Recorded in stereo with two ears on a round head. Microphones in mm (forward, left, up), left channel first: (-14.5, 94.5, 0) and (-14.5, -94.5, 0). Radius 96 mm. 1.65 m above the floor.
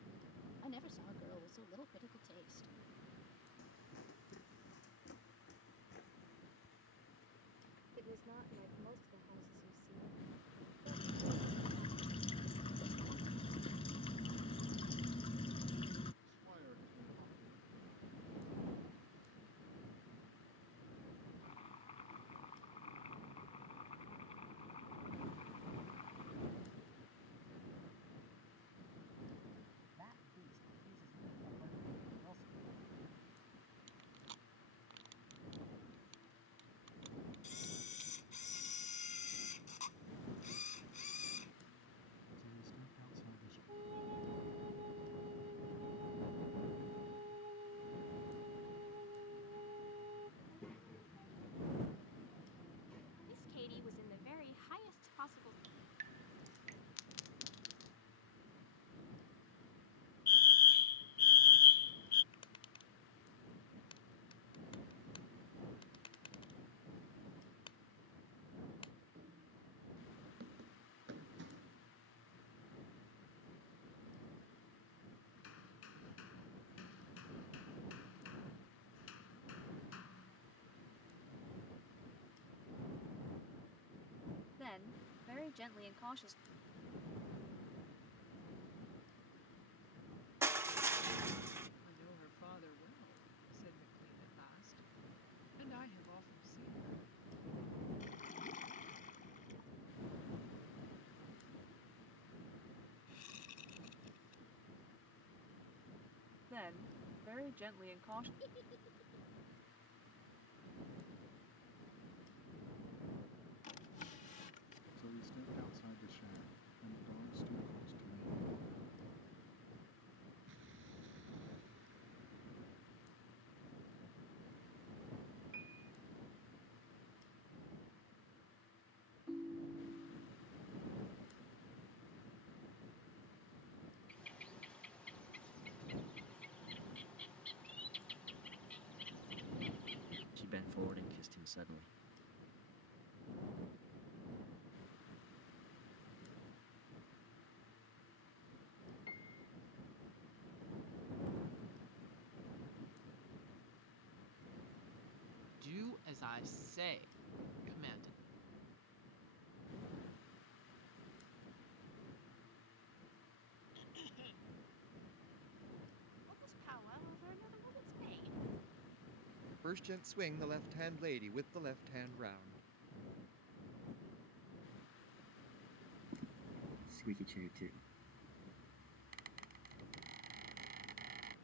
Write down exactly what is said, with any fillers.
I never saw a girl with so little critical taste. It was not like most of the houses you see. That beast accuses me of murdering Girl Scout. Miss Katie was in the very highest possible... Then, very gently and cautiously... I know her father well, said McLean at last, and I have often seen her. Then, very gently and cautiously... So we stepped outside the shack, and the dog stood close to me. She bent forward and kissed him suddenly. Do as I say, commanded. What was powwow over another woman's maid? First gent swing the left-hand lady with the left hand round. Squeaky chair too.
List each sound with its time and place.
0.6 s a woman speaking: 20° left (ahead or behind)
3.6 s footsteps: 60° left (ahead or behind); by 8.9 s 40° left (ahead or behind)
8.0 s a woman speaking: 40° right (ahead or behind)
10.9 s dripping: 25° left (ahead or behind)
16.2 s a man speaking: 50° right (ahead or behind)
21.4 s chopping: 30° left (ahead or behind)
29.9 s a man speaking: 15° right (ahead or behind)
33.9 s crushing: 60° right (ahead or behind)
37.4 s a camera shutter: 35° left (ahead or behind)
42.4 s a man speaking: 70° left (ahead or behind)
43.7 s a flute: 35° right (ahead or behind)
50.4 s a child speaking: 5° left (ahead or behind)
53.3 s a woman speaking: 85° left
55.6 s dripping: 35° right (ahead or behind)
57.0 s a pop: 60° left (ahead or behind)
60.3 s a fire alarm: 40° left (ahead or behind)
62.3 s tapping: 25° left (ahead or behind)
69.2 s running footsteps: 35° right (ahead or behind); by 71.8 s 55° right (ahead or behind)
75.4 s hammering: 60° left (ahead or behind)
84.6 s a woman speaking: centre (ahead or behind)
90.4 s crushing: 10° right (ahead or behind)
91.8 s a woman speaking: 60° left (ahead or behind)
98.0 s a splash: 40° left (ahead or behind)
103.1 s a whoosh: 75° left (ahead or behind)
106.5 s a woman speaking: 10° right (ahead or behind)
108.4 s a giggle: 30° left (ahead or behind)
113.6 s a drawer: 35° left (ahead or behind)
115.0 s a man speaking: 70° left (ahead or behind)
120.5 s an explosion: 65° right (ahead or behind)
125.5 s a piano: 60° right (ahead or behind)
129.3 s a ringtone: 5° right (ahead or behind)
134.1 s a bird: 5° left (ahead or behind)
140.4 s a man speaking: 60° right (ahead or behind)
149.1 s a piano: 25° left (ahead or behind)
155.6 s a woman speaking: 85° right
163.8 s throat clearing: 75° left (ahead or behind)
166.3 s a woman speaking: 80° right
169.6 s a woman speaking: 45° right (ahead or behind)
176.1 s a squeak: 45° right (ahead or behind)